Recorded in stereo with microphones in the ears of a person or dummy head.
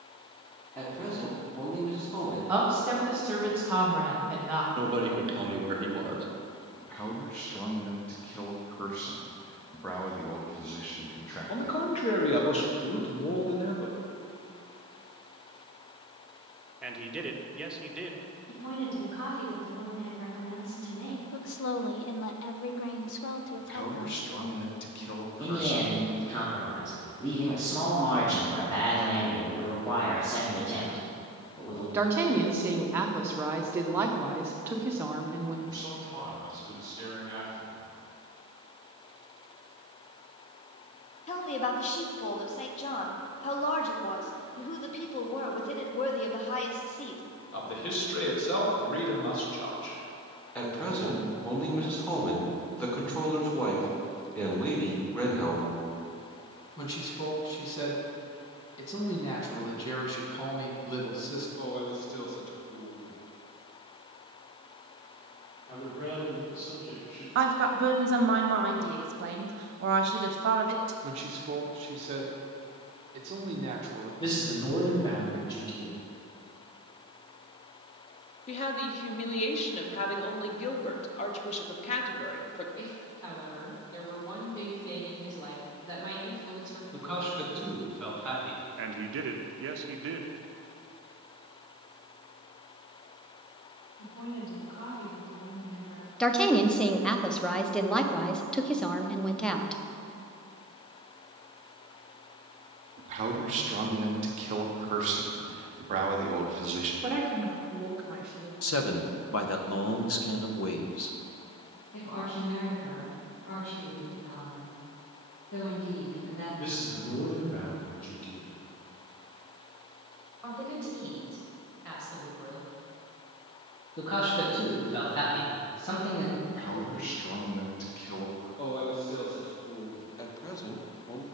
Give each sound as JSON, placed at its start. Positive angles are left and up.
{"t": 0.8, "sound": "a man speaking", "side_deg": 10, "distance_m": 1.1}
{"t": 2.5, "sound": "a woman speaking", "side_deg": -10, "distance_m": 1.3}
{"t": 4.8, "sound": "a man speaking", "side_deg": -30, "distance_m": 0.8}
{"t": 6.8, "sound": "a man speaking", "side_deg": 10, "distance_m": 0.5}
{"t": 11.5, "sound": "a man speaking", "side_deg": 35, "distance_m": 0.7}
{"t": 16.8, "sound": "a man speaking", "side_deg": -5, "distance_m": 0.8}
{"t": 18.5, "sound": "a woman speaking", "side_deg": 75, "distance_m": 2.5}
{"t": 21.3, "sound": "a woman speaking", "side_deg": 75, "distance_m": 0.6}
{"t": 23.6, "sound": "a man speaking", "side_deg": 65, "distance_m": 1.2}
{"t": 25.4, "sound": "a man speaking", "side_deg": 20, "distance_m": 1.1}
{"t": 31.9, "sound": "a woman speaking", "side_deg": -15, "distance_m": 0.6}
{"t": 35.7, "sound": "a man speaking", "side_deg": 20, "distance_m": 1.9}
{"t": 41.3, "sound": "a woman speaking", "side_deg": 40, "distance_m": 0.9}
{"t": 47.5, "sound": "a man speaking", "side_deg": 75, "distance_m": 1.5}
{"t": 50.5, "sound": "a man speaking", "side_deg": 10, "distance_m": 1.3}
{"t": 56.8, "sound": "a man speaking", "side_deg": 30, "distance_m": 1.5}
{"t": 61.6, "sound": "a man speaking", "side_deg": 65, "distance_m": 1.2}
{"t": 65.7, "sound": "a man speaking", "side_deg": 65, "distance_m": 1.9}
{"t": 67.3, "sound": "a woman speaking", "side_deg": -65, "distance_m": 0.8}
{"t": 71.0, "sound": "a man speaking", "side_deg": -35, "distance_m": 0.7}
{"t": 74.2, "sound": "a man speaking", "side_deg": 25, "distance_m": 1.7}
{"t": 78.5, "sound": "a woman speaking", "side_deg": 40, "distance_m": 0.9}
{"t": 82.8, "sound": "a woman speaking", "side_deg": 20, "distance_m": 1.9}
{"t": 86.9, "sound": "a man speaking", "side_deg": 5, "distance_m": 2.0}
{"t": 88.8, "sound": "a man speaking", "side_deg": -75, "distance_m": 0.6}
{"t": 94.0, "sound": "a woman speaking", "side_deg": 70, "distance_m": 2.5}
{"t": 96.2, "sound": "a woman speaking", "side_deg": 5, "distance_m": 0.6}
{"t": 103.0, "sound": "a man speaking", "side_deg": -50, "distance_m": 0.8}
{"t": 107.0, "sound": "a woman speaking", "side_deg": -5, "distance_m": 0.5}
{"t": 108.6, "sound": "a man speaking", "side_deg": 85, "distance_m": 0.7}
{"t": 111.9, "sound": "a woman speaking", "side_deg": 85, "distance_m": 2.0}
{"t": 116.6, "sound": "a man speaking", "side_deg": 50, "distance_m": 1.2}
{"t": 120.4, "sound": "a woman speaking", "side_deg": 10, "distance_m": 1.9}
{"t": 124.0, "sound": "a man speaking", "side_deg": 30, "distance_m": 1.1}
{"t": 126.4, "sound": "a man speaking", "side_deg": 50, "distance_m": 1.2}
{"t": 128.6, "sound": "a man speaking", "side_deg": 30, "distance_m": 0.7}
{"t": 130.2, "sound": "a man speaking", "side_deg": 20, "distance_m": 0.6}